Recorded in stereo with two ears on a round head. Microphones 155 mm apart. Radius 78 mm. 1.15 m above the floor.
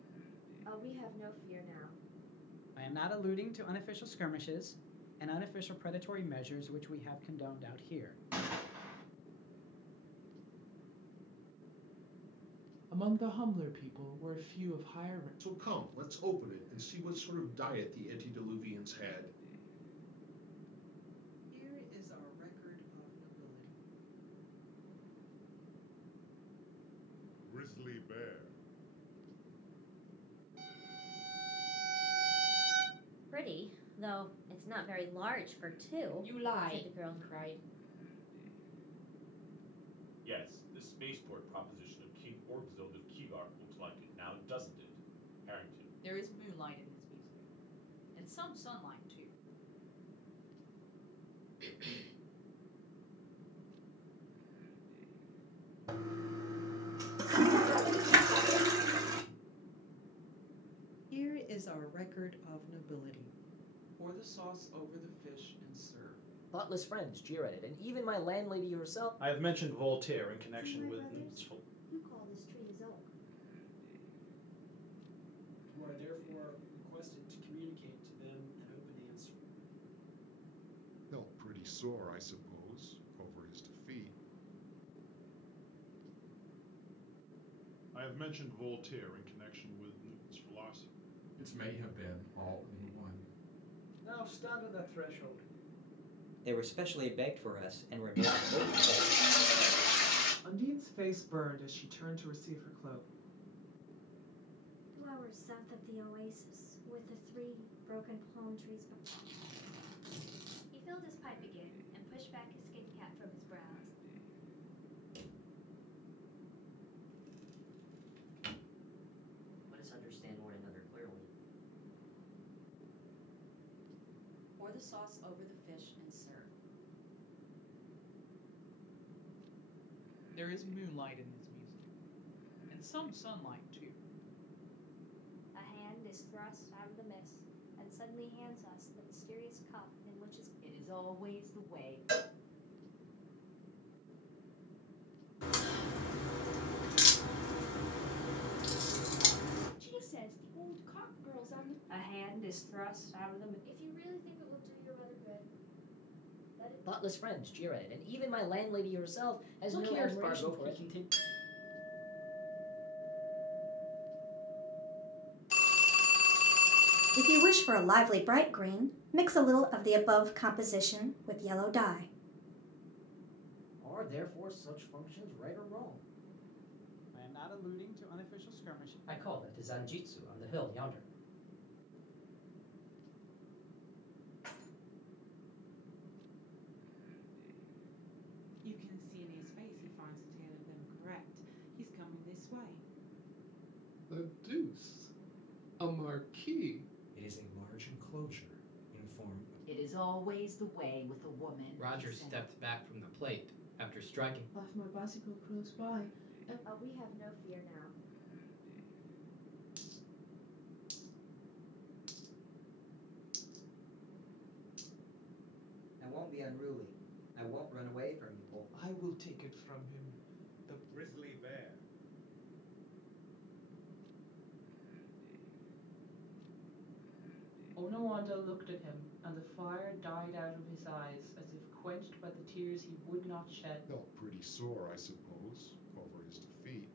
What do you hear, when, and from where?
0.7 s a woman speaking: 35° right (ahead or behind), 1.9 m
2.8 s a man speaking: 55° left (ahead or behind), 0.5 m
8.3 s a gunshot: 10° right (ahead or behind), 1.4 m
12.9 s a woman speaking: 30° right (ahead or behind), 0.5 m
15.4 s a man speaking: 55° right (ahead or behind), 0.9 m
21.5 s a woman speaking: 55° right (ahead or behind), 1.6 m
27.5 s a man speaking: 55° left (ahead or behind), 0.6 m
30.6 s a violin: 50° right (ahead or behind), 1.0 m
33.3 s a woman speaking: 10° right (ahead or behind), 0.7 m
36.2 s a woman speaking: 40° left (ahead or behind), 1.3 m
40.2 s a man speaking: 50° right (ahead or behind), 1.9 m
46.0 s a woman speaking: 30° left (ahead or behind), 1.0 m
51.6 s a cough: 70° right (ahead or behind), 1.1 m
55.9 s a toilet flushing: 20° right (ahead or behind), 0.7 m
61.1 s a woman speaking: 40° left (ahead or behind), 0.6 m
64.0 s a woman speaking: 55° right (ahead or behind), 1.2 m
66.5 s a man speaking: 20° left (ahead or behind), 0.5 m
69.2 s a man speaking: 15° right (ahead or behind), 1.0 m
70.6 s a woman speaking: 60° left (ahead or behind), 0.6 m
75.7 s a man speaking: 65° right (ahead or behind), 2.0 m
81.1 s a man speaking: 70° right (ahead or behind), 0.5 m
87.9 s a man speaking: 5° right (ahead or behind), 0.8 m
91.4 s a man speaking: 65° right (ahead or behind), 2 m
94.0 s a man speaking: 65° left (ahead or behind), 1.6 m
96.5 s a man speaking: 35° right (ahead or behind), 0.7 m
98.2 s a toilet flushing: 60° left (ahead or behind), 1.5 m
100.4 s a woman speaking: 25° right (ahead or behind), 2 m
105.0 s a woman speaking: 65° right (ahead or behind), 1.6 m
109.0 s tearing paper: 25° right (ahead or behind), 0.7 m
110.7 s a woman speaking: 5° right (ahead or behind), 2 m
115.2 s a drawer: 50° right (ahead or behind), 0.8 m
119.7 s a man speaking: 10° right (ahead or behind), 2.5 m
124.6 s a woman speaking: 50° right (ahead or behind), 0.9 m
130.4 s a woman speaking: 45° left (ahead or behind), 0.6 m
135.5 s a woman speaking: 15° left (ahead or behind), 0.9 m
140.6 s a woman speaking: 10° left (ahead or behind), 0.8 m
142.1 s a cowbell: 55° right (ahead or behind), 2.5 m
145.4 s a crack: 80° left, 1.4 m
149.8 s a woman speaking: 30° left (ahead or behind), 0.7 m
151.9 s a woman speaking: 5° right (ahead or behind), 2 m
153.7 s a woman speaking: 45° right (ahead or behind), 1.8 m
156.9 s a man speaking: 45° left (ahead or behind), 0.8 m
159.7 s a man speaking: 80° left, 1.3 m
161.1 s a clink: 70° right (ahead or behind), 1.8 m
165.5 s a phone ringing: 45° left (ahead or behind), 0.8 m
167.2 s a woman speaking: 20° right (ahead or behind), 0.8 m
173.8 s a man speaking: 10° left (ahead or behind), 1.3 m
177.1 s a man speaking: 25° left (ahead or behind), 0.6 m
179.1 s a man speaking: 20° left (ahead or behind), 1.5 m
184.4 s keys jangling: 5° left (ahead or behind), 1.6 m
188.6 s a woman speaking: 55° right (ahead or behind), 0.6 m
194.1 s a woman speaking: 10° right (ahead or behind), 0.9 m
197.2 s a man speaking: 35° left (ahead or behind), 1.3 m
199.7 s a woman speaking: 80° left, 1.1 m
201.8 s a man speaking: 45° right (ahead or behind), 1.1 m
204.5 s a woman speaking: 45° left (ahead or behind), 1.1 m
206.7 s a woman speaking: 20° left (ahead or behind), 0.6 m
209.8 s a dropped coin: 5° right (ahead or behind), 0.5 m
216.0 s a man speaking: 70° right (ahead or behind), 1.1 m
218.7 s a woman speaking: 25° left (ahead or behind), 0.9 m
220.9 s a man speaking: 65° right (ahead or behind), 1.3 m
227.8 s a woman speaking: 15° right (ahead or behind), 2.5 m
233.9 s a man speaking: 50° left (ahead or behind), 0.7 m